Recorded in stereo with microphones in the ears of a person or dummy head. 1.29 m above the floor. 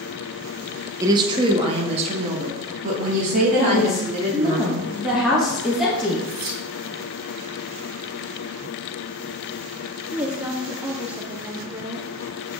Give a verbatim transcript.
It is true, I am Mister Miller. But when you say that I have submitted no, no, the house is empty. He is not the other second.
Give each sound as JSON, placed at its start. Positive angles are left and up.
{"t": 1.0, "sound": "a woman speaking", "side_deg": -20, "distance_m": 0.7}
{"t": 3.6, "sound": "a woman speaking", "side_deg": 0, "distance_m": 1.4}
{"t": 6.3, "sound": "keys jangling", "side_deg": -75, "distance_m": 3.0}
{"t": 10.1, "sound": "a woman speaking", "side_deg": -10, "distance_m": 0.7}